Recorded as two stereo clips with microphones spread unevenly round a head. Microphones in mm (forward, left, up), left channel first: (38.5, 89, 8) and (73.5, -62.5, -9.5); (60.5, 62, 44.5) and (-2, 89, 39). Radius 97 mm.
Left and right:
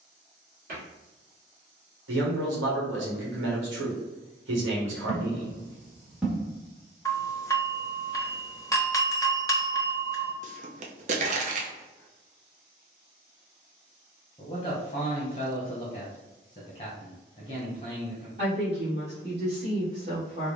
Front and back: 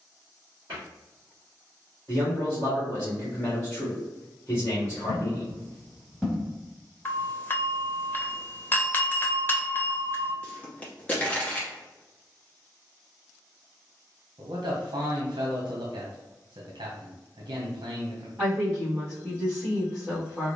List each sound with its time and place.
0.7 s a cupboard door: 125° right, 1.9 m
2.1 s a man speaking: 100° right, 1.4 m
5.1 s footsteps: 10° right, 1.7 m; by 6.5 s 175° left, 1.4 m
7.0 s a doorbell: 30° left, 1.0 m
10.4 s a pop: 100° right, 0.5 m
14.4 s a man speaking: 170° left, 0.7 m
18.4 s a woman speaking: 130° right, 1.5 m